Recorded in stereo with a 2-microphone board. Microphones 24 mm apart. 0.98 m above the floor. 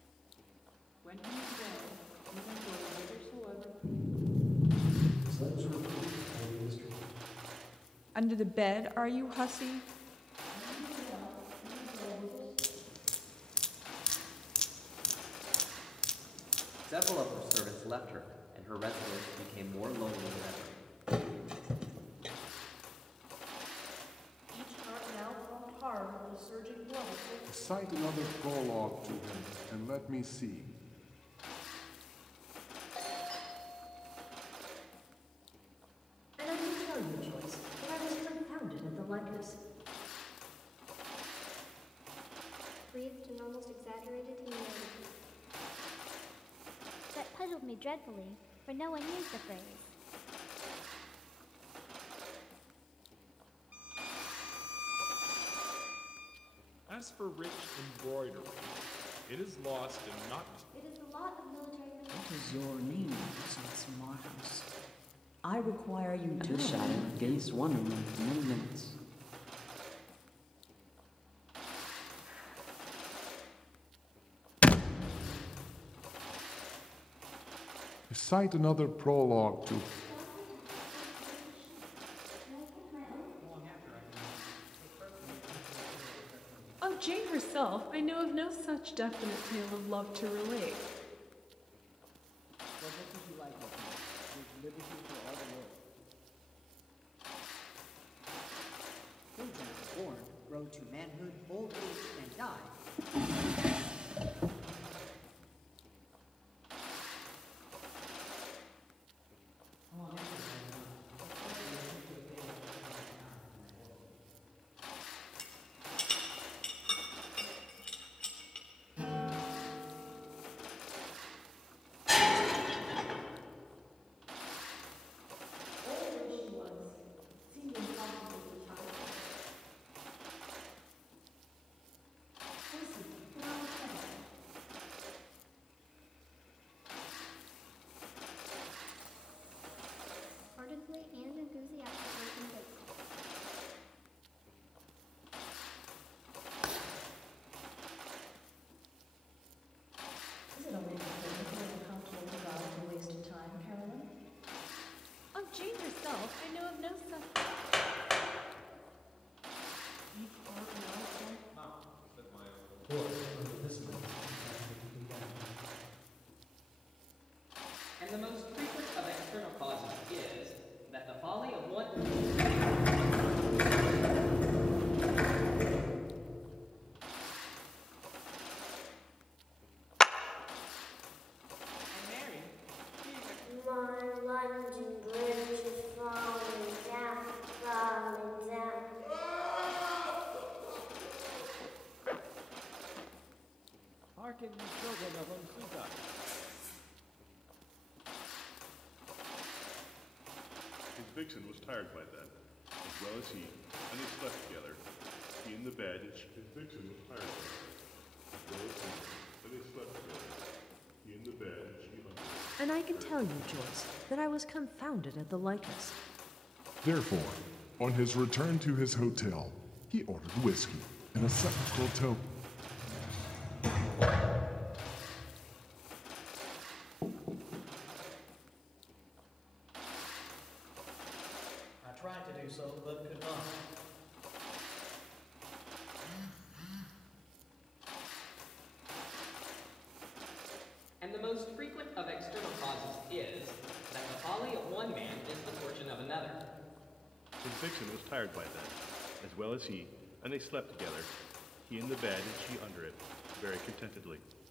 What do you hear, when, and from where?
1.0 s a woman speaking: 65° left (ahead or behind), 1.9 m
3.8 s breathing: 30° left (ahead or behind), 0.8 m
5.2 s a man speaking: 15° right (ahead or behind), 7 m
8.2 s a woman speaking: 25° right (ahead or behind), 0.6 m
10.5 s a woman speaking: 75° left (ahead or behind), 9.5 m
12.6 s dripping: 35° left (ahead or behind), 0.9 m
16.9 s a man speaking: 35° right (ahead or behind), 1.9 m
21.1 s a thud: 35° right (ahead or behind), 1.1 m
24.5 s a woman speaking: 35° right (ahead or behind), 4 m
27.5 s a man speaking: 20° left (ahead or behind), 1.4 m
33.0 s a doorbell: 60° left (ahead or behind), 3.5 m
36.4 s a woman speaking: 5° left (ahead or behind), 3.5 m
42.9 s a woman speaking: 5° right (ahead or behind), 3.5 m
47.1 s a woman speaking: 50° left (ahead or behind), 0.6 m
53.7 s a violin: 90° right, 5 m
56.9 s a man speaking: centre (ahead or behind), 1.0 m
60.7 s a woman speaking: 80° left, 3 m
62.1 s a woman speaking: 45° left (ahead or behind), 1.5 m
66.4 s a man speaking: 35° left (ahead or behind), 1.4 m
72.2 s a zipper: 55° right (ahead or behind), 9.5 m
74.6 s a door slam: 65° left (ahead or behind), 0.5 m
78.1 s a man speaking: 45° left (ahead or behind), 0.6 m
80.0 s a woman speaking: 45° right (ahead or behind), 7 m
83.4 s a man speaking: 70° right (ahead or behind), 5.5 m
86.8 s a woman speaking: 30° right (ahead or behind), 1.3 m
92.8 s a man speaking: 60° left (ahead or behind), 1.3 m
99.4 s a man speaking: 25° left (ahead or behind), 1.5 m
103.0 s a drawer: 45° right (ahead or behind), 0.8 m
109.9 s a man speaking: 45° right (ahead or behind), 7.5 m
115.4 s a rattle: 40° left (ahead or behind), 3.5 m
119.0 s a guitar: 70° right (ahead or behind), 8.5 m
122.1 s breaking glass: 10° right (ahead or behind), 4 m
125.8 s a woman speaking: 75° right (ahead or behind), 6 m
132.7 s a woman speaking: 40° right (ahead or behind), 8 m
138.9 s a camera shutter: 85° right, 10 m
140.6 s a woman speaking: 75° right (ahead or behind), 2.5 m
146.6 s writing: 50° right (ahead or behind), 1.5 m
150.6 s a woman speaking: 40° right (ahead or behind), 5 m
155.3 s a woman speaking: 45° left (ahead or behind), 1.3 m
157.3 s hammering: 10° left (ahead or behind), 2.5 m
160.1 s a woman speaking: 70° right (ahead or behind), 2 m
161.5 s a man speaking: 80° left, 6 m
162.9 s a man speaking: 80° left, 5 m
168.0 s a man speaking: 35° right (ahead or behind), 3 m
172.0 s typing on a keyboard: 90° left, 7 m
180.0 s a clap: 30° left (ahead or behind), 0.6 m
181.9 s a woman speaking: 30° left (ahead or behind), 2 m
183.5 s singing: 85° right, 3.5 m
189.0 s crying: 25° left (ahead or behind), 5 m
191.6 s a zipper: 60° left (ahead or behind), 0.7 m
194.2 s a man speaking: 60° right (ahead or behind), 1.2 m
196.2 s tearing paper: 10° right (ahead or behind), 4.5 m
201.0 s a man speaking: 50° left (ahead or behind), 1.4 m
206.4 s a man speaking: 80° left, 1.9 m
212.6 s a woman speaking: 10° left (ahead or behind), 0.6 m
216.8 s a man speaking: 45° left (ahead or behind), 0.7 m
221.2 s a drawer: 75° left (ahead or behind), 8.5 m
227.0 s knocking: 45° right (ahead or behind), 1.0 m
231.8 s a man speaking: 25° left (ahead or behind), 4 m
235.8 s a phone buzzing: 35° right (ahead or behind), 4 m
241.0 s a man speaking: 55° left (ahead or behind), 3.5 m
247.4 s a man speaking: 65° right (ahead or behind), 0.8 m